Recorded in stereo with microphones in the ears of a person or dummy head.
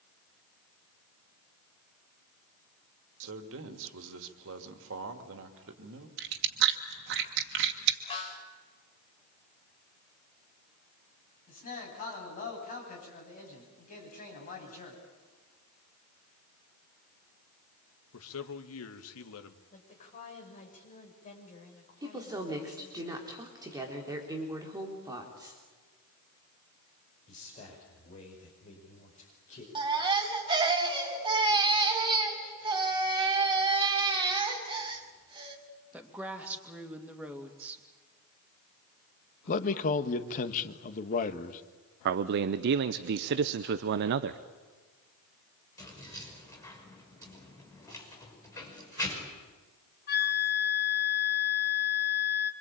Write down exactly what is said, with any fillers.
So dense was this pleasant fog that I couldn't note. The snag caught on the low cowcatcher of the engine and gave the train a mighty jerk. For several years he led a... Like the cry of an itinerant vendor in a... People so mixed do not talk together their inward home thoughts. He spat in a way that made me want to kill him. But grass grew in the roads. Let me call the attention of the writers. Probably in the dealings of these citizens with one another.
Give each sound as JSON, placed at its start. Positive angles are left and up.
{"t": 3.2, "sound": "a man speaking", "side_deg": -60, "distance_m": 2.5}
{"t": 6.2, "sound": "chewing", "side_deg": -55, "distance_m": 2.5}
{"t": 8.1, "sound": "a snare drum", "side_deg": 30, "distance_m": 5.0}
{"t": 11.5, "sound": "a man speaking", "side_deg": 45, "distance_m": 9.0}
{"t": 18.1, "sound": "a man speaking", "side_deg": 75, "distance_m": 2.0}
{"t": 19.7, "sound": "a woman speaking", "side_deg": 40, "distance_m": 6.0}
{"t": 22.0, "sound": "a woman speaking", "side_deg": -20, "distance_m": 3.5}
{"t": 27.3, "sound": "a man speaking", "side_deg": 35, "distance_m": 5.5}
{"t": 29.8, "sound": "a baby crying", "side_deg": -25, "distance_m": 1.9}
{"t": 35.9, "sound": "a woman speaking", "side_deg": -5, "distance_m": 2.5}
{"t": 39.5, "sound": "a man speaking", "side_deg": 40, "distance_m": 1.5}
{"t": 42.0, "sound": "a man speaking", "side_deg": -55, "distance_m": 0.6}
{"t": 45.8, "sound": "keys jangling", "side_deg": 15, "distance_m": 5.5}
{"t": 50.1, "sound": "a flute", "side_deg": 50, "distance_m": 3.5}